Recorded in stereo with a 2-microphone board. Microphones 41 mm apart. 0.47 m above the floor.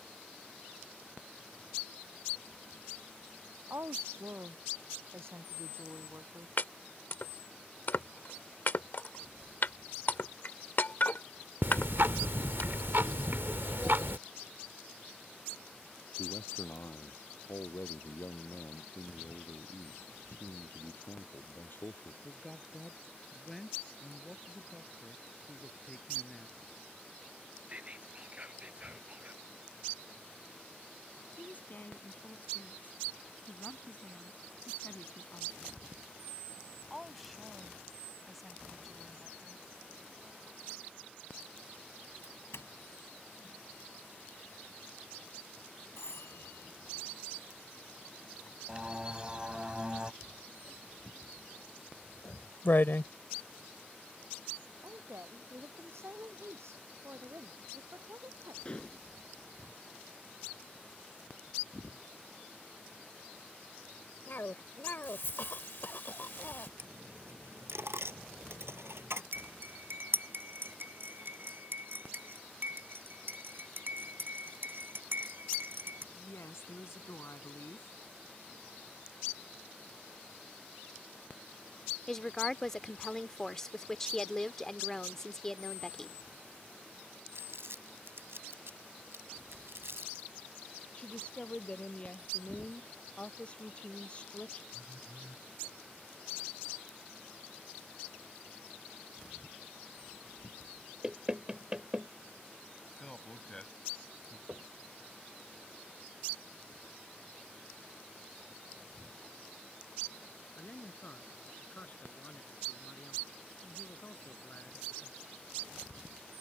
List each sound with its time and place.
3.7 s a woman speaking: 70° right (ahead or behind)
6.6 s chopping: 50° left (ahead or behind)
11.6 s ticking: 60° right (ahead or behind)
16.2 s a man speaking: 60° left (ahead or behind)
22.2 s a man speaking: 10° left (ahead or behind)
27.7 s whispering: 30° right (ahead or behind)
31.4 s a woman speaking: 45° left (ahead or behind)
36.9 s a woman speaking: centre (ahead or behind)
42.2 s a doorbell: 70° left (ahead or behind)
48.7 s a bird: 20° right (ahead or behind)
50.2 s writing: 50° left (ahead or behind)
54.8 s a woman speaking: 85° right
58.6 s dishes clattering: 25° left (ahead or behind)
64.3 s a cough: 55° left (ahead or behind)
66.8 s a dropped coin: 75° right (ahead or behind)
69.3 s cutlery clinking: 60° right (ahead or behind)
76.1 s a woman speaking: 80° left
82.1 s a woman speaking: 10° left (ahead or behind)
87.3 s crumpling: 80° right
91.0 s a woman speaking: 30° left (ahead or behind)
94.7 s a phone buzzing: 55° right (ahead or behind)
101.0 s knocking: 20° right (ahead or behind)
103.0 s a man speaking: 15° left (ahead or behind)
104.5 s knocking: 60° right (ahead or behind)
110.5 s a man speaking: 45° left (ahead or behind)